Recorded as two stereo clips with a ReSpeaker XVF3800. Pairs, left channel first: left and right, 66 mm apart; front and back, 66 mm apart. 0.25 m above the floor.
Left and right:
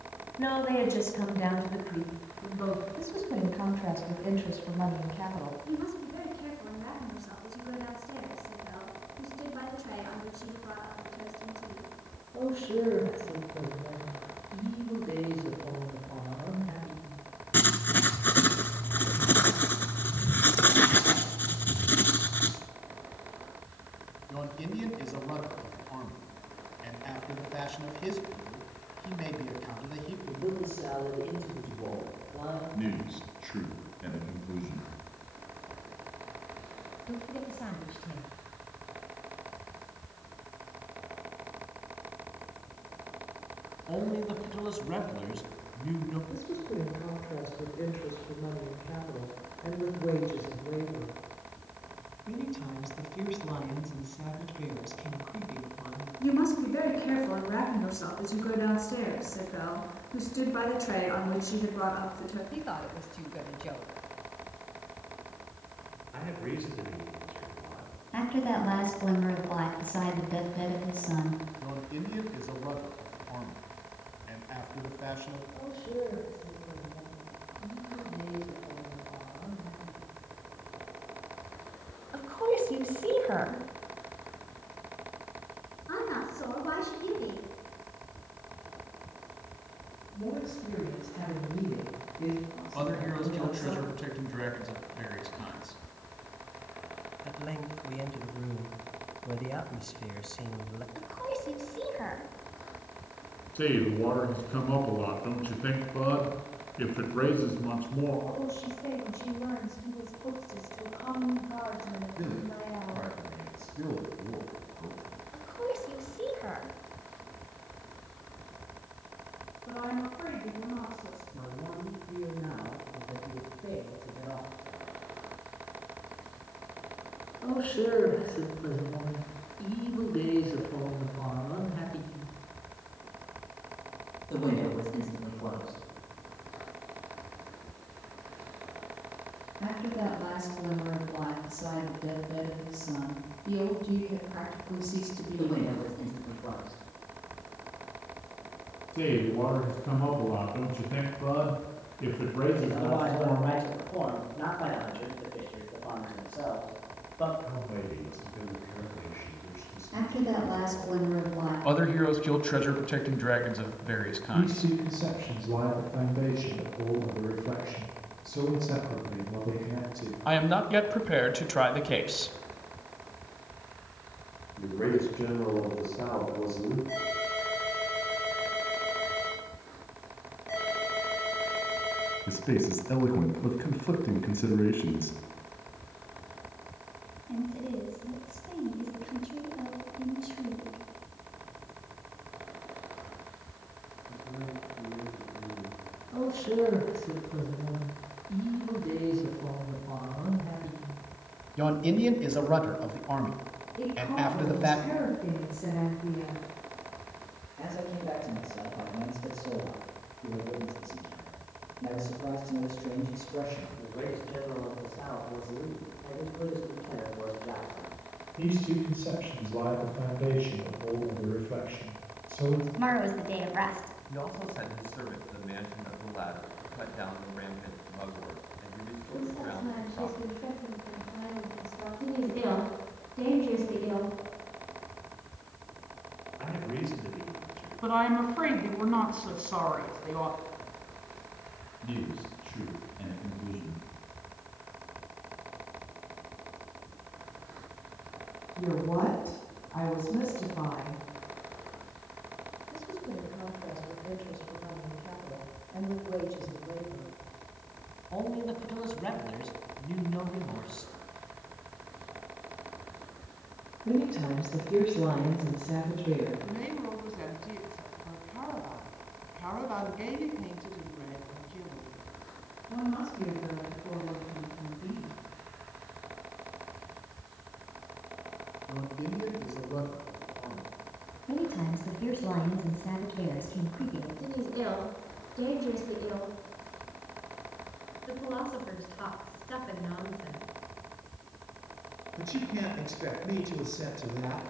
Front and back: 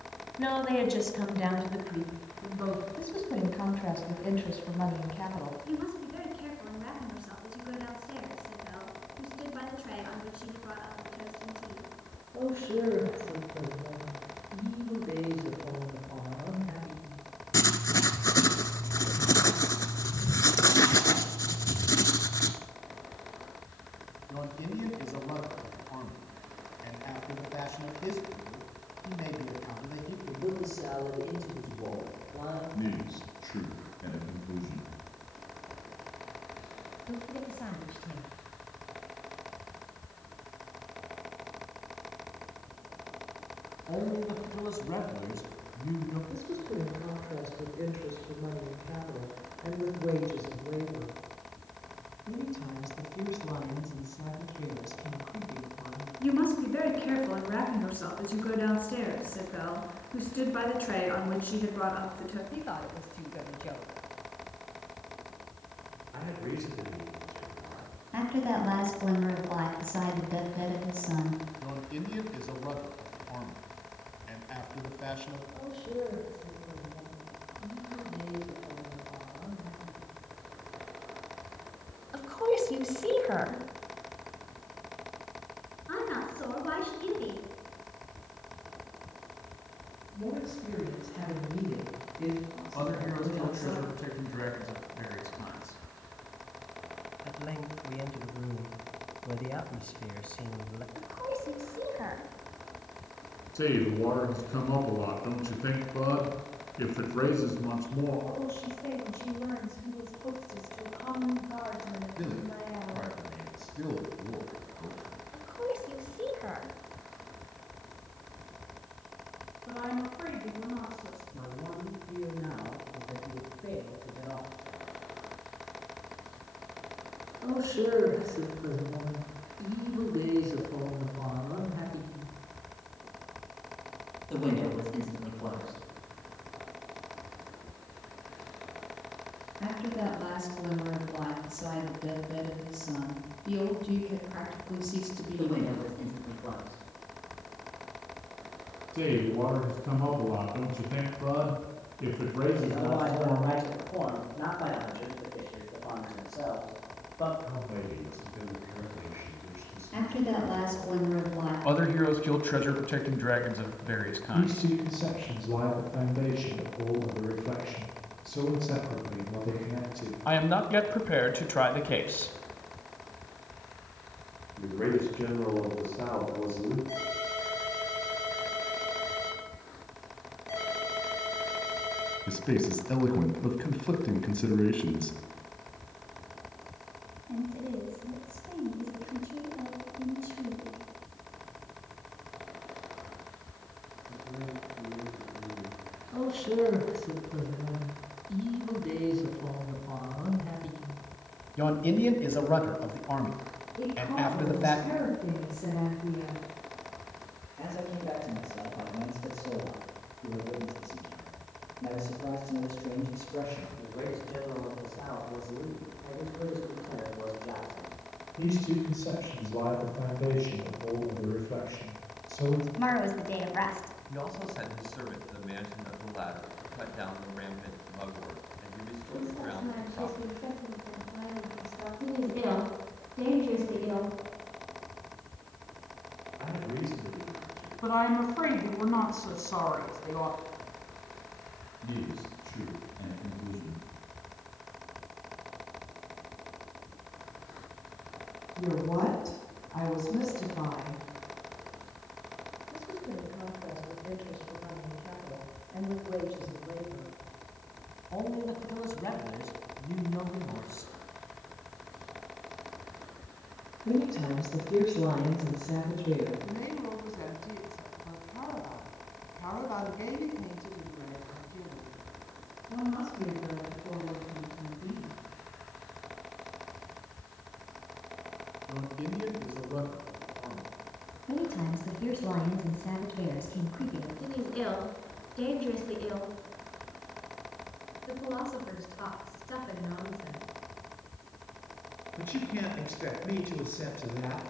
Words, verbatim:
No, they had just come down to the creek in a boat. This was put in contrast with interest for money and capital. You must be very careful in wrapping yourself as you go downstairs, said Belle, who stood by the tray on which she had brought up the toast and tea. Oh, sure, said Clotilde. Evil days have fallen upon our unhappy Now, an Indian is a rudder of the army, and after the fashion of his people, he may be accounted a Hebrew. Put the salad into his bowl. News, truth, and a conclusion. Don't forget the sandwich, Tim. Only the pitiless revelers knew no... This was put in contrast with interest for money and capital, and with wages of labor. Many times the fierce lions and savage bears came creeping upon him. You must be very careful in wrapping yourself as you go downstairs, said Belle, who stood by the tray on which she had brought up the toast. He thought it was too good a joke. I have reason to be, Mister Clark. After that last glimmer of light beside the deathbed of his son. Now, an Indian is a rudder of the army, and after the fashion of... Oh, sure, said Clotilde. Evil days have fallen upon our unhappy... Of course you see her. I'm not sore. Why should you be? More experience having a meeting is possible. Other heroes kill treasure protecting dragons of various kinds. At length we entered a room where the atmosphere seemed like... Of course you see her. Say, the water has come up a lot, don't you think, Bud? If it raises much more... What will she say when she learns who was hostess to a common guardsman at Billy, cried the maid, still at war. Of course you see her. But I am afraid we will not, sis. My one fear now is that you will fail to get off. Oh, sure, said the pleasant woman. Evil days have fallen upon our unhappy people. The window was instantly closed. After that last glimmer of light beside the deathbed of his son, the old Duke had practically ceased to be. The window was instantly closed. Say, the water has come up a lot, don't you think, Bud? If it raises... Otherwise, our rights are performed, not by the hunters, the fishers, the farmers themselves, but... How mighty must have been the carefully she wished to see. After that last glimmer of light... Other heroes killed treasure protecting dragons of various kinds. These two conceptions lie at the foundation of all other reflection, so inseparably are they connected. I am not yet prepared to try the case. The greatest general of the South was Luke. His face is eloquent of conflicting considerations. And it is that Spain is a country of intrigue. Oh, sure, said the pleasant woman. Evil days have fallen upon our unhappy people. Yon Indian is a rudder of the army, it and after the fact... said Anthea. As I came back to myself, I glanced at Sola, who had witnessed this encounter, and I was surprised to note a strange expression. The greatest general of the South was Lee, and his greatest lieutenant was Jackson. These two conceptions lie at the foundation of all other reflection. So tomorrow is the day of rest. He also sent his servant to the mansion of the latter to cut down the rampant mugwort, and he restored the ground to the south. He is ill, dangerously ill. I have reason to be, but I am afraid they were not so sorry as they ought. News, truth, and a conclusion. You're what? I was mystified. This was put in contrast with interest for money and capital, and with wages of labor. Only the pitiless revelers knew no remorse. Many times the fierce lions and savage bears. The main road was empty except for a caravan. A caravan gaily painted in red and yellow. One must be a bird for what you can be. An Indian is a rudder of the army. Many times the fierce lions and savage bears came creeping. He is ill, dangerously ill. The philosophers talk stuff and nonsense. But you can't expect me to assent to that.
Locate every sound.
0.4 s a woman speaking: 65° left, 2.0 m; by 2.8 s 140° left, 3 m
3.0 s a woman speaking: 60° right, 1.8 m
5.6 s a woman speaking: 110° right, 2.5 m
12.3 s a man speaking: 130° right, 4 m
17.5 s writing: 30° left, 0.5 m
24.3 s a man speaking: straight ahead, 1.9 m
30.3 s a man speaking: 140° right, 5 m
32.7 s a man speaking: 10° right, 3 m
37.1 s a woman speaking: 40° left, 1.2 m
43.9 s a man speaking: 5° right, 1.8 m
46.3 s a woman speaking: 140° left, 3.5 m
52.3 s a woman speaking: straight ahead, 2.5 m
56.2 s a woman speaking: 60° left, 3 m
62.5 s a woman speaking: 20° left, 1.0 m
66.1 s a man speaking: 155° right, 4 m
68.1 s a woman speaking: 145° left, 1.9 m
71.6 s a man speaking: 65° right, 1.6 m
75.5 s a man speaking: 90° left, 8 m
82.1 s a woman speaking: 100° right, 1.2 m
85.9 s a woman speaking: 60° left, 3.5 m
90.1 s a man speaking: 100° left, 6.5 m
92.7 s a man speaking: 5° right, 1.8 m
97.2 s a man speaking: 20° left, 1.0 m
101.0 s a woman speaking: 175° left, 1.5 m
103.5 s a man speaking: 30° left, 2.5 m
108.2 s a woman speaking: 50° left, 5 m
112.2 s a man speaking: 95° right, 1.3 m
115.3 s a woman speaking: 155° right, 1.1 m
119.7 s a woman speaking: 95° left, 3 m
121.3 s a man speaking: 55° right, 4 m
127.4 s a man speaking: 155° left, 3 m
134.3 s a woman speaking: 80° left, 8 m
139.6 s a woman speaking: 95° right, 3.5 m
145.4 s a woman speaking: 60° left, 8 m
148.9 s a man speaking: 125° left, 2.5 m
152.6 s a man speaking: 30° left, 6 m
157.4 s a man speaking: 130° left, 4 m
159.9 s a woman speaking: 65° right, 6.5 m
161.6 s a man speaking: 30° left, 1.2 m
164.3 s a man speaking: 75° right, 4 m
170.2 s a woman speaking: straight ahead, 1.0 m
174.6 s a man speaking: 55° left, 5 m
176.9 s a ringtone: 40° left, 7 m
182.3 s a man speaking: 65° left, 1.2 m
187.3 s a woman speaking: 155° right, 1.7 m
194.1 s a man speaking: 60° left, 3.5 m
196.1 s a man speaking: 95° right, 2.0 m
201.6 s a man speaking: 30° right, 1.2 m
203.8 s a woman speaking: 25° left, 3 m
207.6 s a man speaking: 55° right, 6 m
213.8 s a man speaking: 30° left, 7 m
218.4 s a man speaking: 30° right, 5.5 m
222.8 s a woman speaking: 40° right, 1.5 m
224.1 s a man speaking: 80° left, 1.6 m
229.1 s a woman speaking: 40° left, 7.5 m
232.0 s a woman speaking: 130° right, 2.5 m
236.4 s a man speaking: 165° right, 3 m
237.8 s a woman speaking: 20° right, 1.8 m
241.8 s a man speaking: 15° right, 5.5 m
248.6 s a woman speaking: 30° left, 8 m
252.7 s a woman speaking: 115° right, 4 m
258.1 s a man speaking: 20° left, 2 m
263.9 s a woman speaking: 20° right, 3.5 m
266.4 s a woman speaking: 20° right, 1.9 m
272.7 s a woman speaking: 30° left, 8 m
278.7 s a man speaking: 115° left, 3 m
281.3 s a woman speaking: 45° left, 1.4 m
284.2 s a woman speaking: 75° right, 3 m
288.1 s a woman speaking: 25° left, 3 m
292.2 s a man speaking: 60° right, 3.5 m